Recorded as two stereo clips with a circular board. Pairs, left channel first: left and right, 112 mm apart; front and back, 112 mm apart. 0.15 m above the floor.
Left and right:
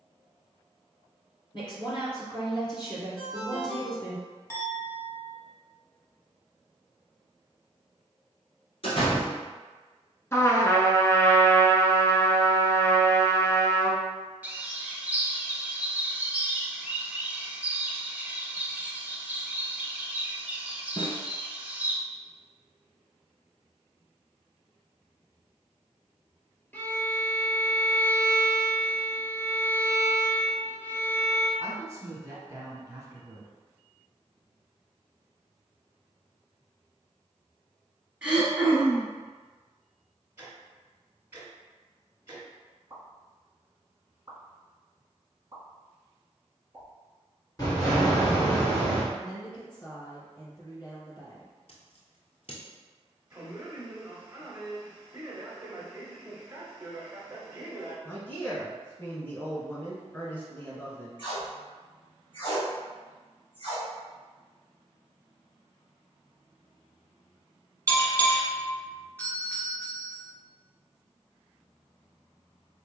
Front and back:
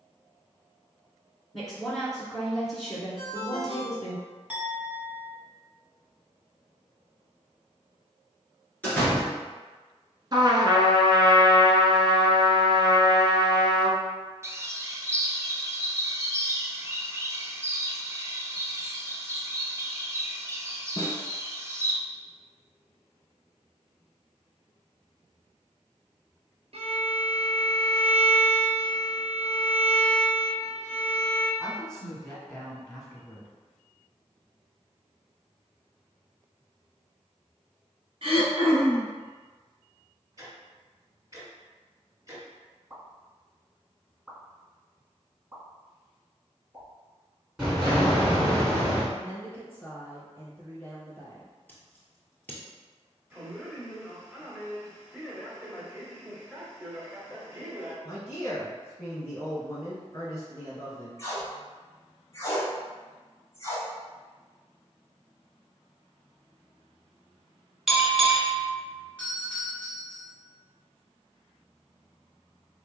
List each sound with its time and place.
1.5 s a woman speaking: 90° left, 1.8 m
3.2 s a ringtone: 160° right, 1.4 m
4.5 s a clink: 120° left, 0.8 m
8.8 s a door slam: 75° left, 1.7 m
10.3 s a trumpet: 150° left, 0.6 m
14.4 s a bird: 150° right, 0.6 m
21.0 s a snare drum: 45° left, 1.8 m
26.7 s a violin: 165° left, 0.9 m
31.6 s a woman speaking: 75° right, 1.2 m
38.2 s throat clearing: 165° right, 1.2 m
40.4 s ticking: 145° right, 1.4 m
42.9 s a pop: 115° right, 1.5 m
47.6 s an explosion: 100° left, 2.0 m
49.1 s a woman speaking: 60° left, 1.9 m
51.7 s scissors: 70° left, 1.2 m
53.3 s a man speaking: 150° right, 1.4 m
58.0 s a man speaking: 35° left, 1.8 m
61.2 s tape being pulled: 60° left, 1.9 m
67.9 s a bell: 100° right, 1.4 m
69.2 s a doorbell: 130° left, 1.9 m